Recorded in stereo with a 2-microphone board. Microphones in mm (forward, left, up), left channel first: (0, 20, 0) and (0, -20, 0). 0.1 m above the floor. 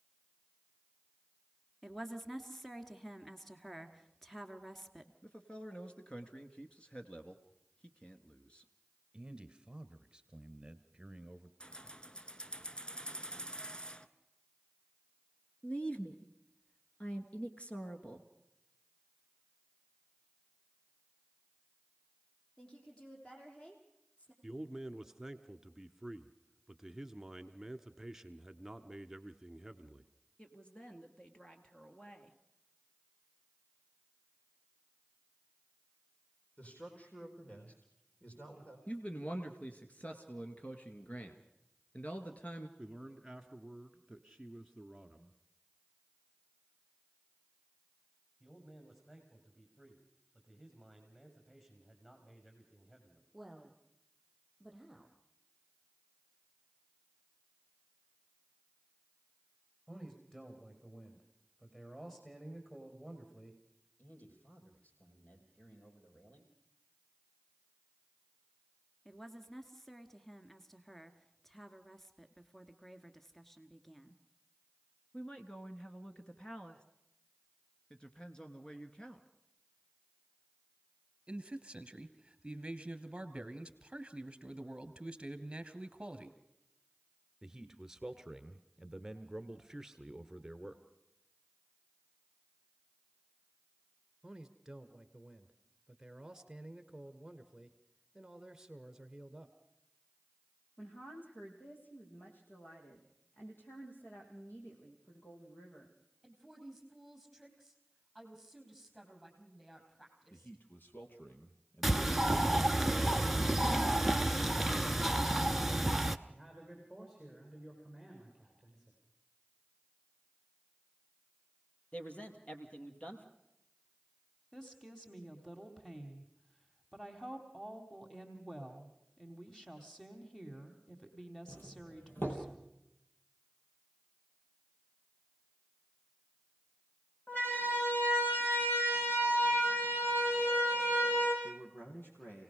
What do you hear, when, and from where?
1.8 s a woman speaking: 5° left (ahead or behind), 1.5 m
5.2 s a man speaking: 25° left (ahead or behind), 1.6 m
9.1 s a man speaking: 20° right (ahead or behind), 1.4 m
11.6 s keys jangling: 25° left (ahead or behind), 0.8 m
15.6 s a woman speaking: 30° left (ahead or behind), 1.6 m
22.6 s a woman speaking: 25° left (ahead or behind), 4.5 m
24.4 s a man speaking: 10° right (ahead or behind), 1.1 m
30.4 s a woman speaking: 25° left (ahead or behind), 2.0 m
36.6 s a man speaking: 35° left (ahead or behind), 4 m
38.9 s a man speaking: 40° left (ahead or behind), 1.7 m
42.8 s a man speaking: centre (ahead or behind), 1.2 m
48.4 s a man speaking: 10° left (ahead or behind), 5 m
53.3 s a woman speaking: 5° right (ahead or behind), 6 m
59.9 s a man speaking: 10° left (ahead or behind), 5.5 m
64.0 s a man speaking: 45° left (ahead or behind), 5 m
69.0 s a woman speaking: 5° left (ahead or behind), 1.2 m
75.1 s a woman speaking: 20° left (ahead or behind), 1.2 m
77.9 s a woman speaking: 20° left (ahead or behind), 1.2 m
81.3 s a man speaking: 20° right (ahead or behind), 1.7 m
87.4 s a man speaking: 15° right (ahead or behind), 1.4 m
94.2 s a man speaking: 15° right (ahead or behind), 1.4 m
100.8 s a woman speaking: 55° left (ahead or behind), 5.5 m
106.2 s a woman speaking: 5° left (ahead or behind), 5 m
110.3 s a man speaking: 55° left (ahead or behind), 2.5 m
111.8 s a bird: 5° right (ahead or behind), 0.7 m
116.3 s a man speaking: 20° left (ahead or behind), 8 m
121.9 s a man speaking: 35° left (ahead or behind), 2.5 m
124.5 s a woman speaking: 10° left (ahead or behind), 3.5 m
131.5 s a doorbell: 60° left (ahead or behind), 4 m
137.3 s a siren: 55° left (ahead or behind), 6.5 m; by 141.3 s 75° left (ahead or behind), 8.5 m
141.4 s a man speaking: 70° left (ahead or behind), 3.5 m